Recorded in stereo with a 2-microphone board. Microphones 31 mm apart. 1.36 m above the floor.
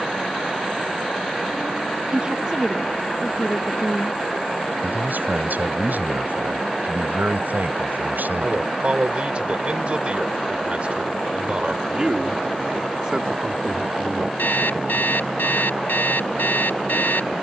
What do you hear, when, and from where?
2.1 s a woman speaking: 35° right (ahead or behind)
4.8 s a man speaking: 80° right
8.4 s a man speaking: 40° right (ahead or behind)
11.9 s a man speaking: 30° right (ahead or behind)
14.4 s an alarm clock: 85° left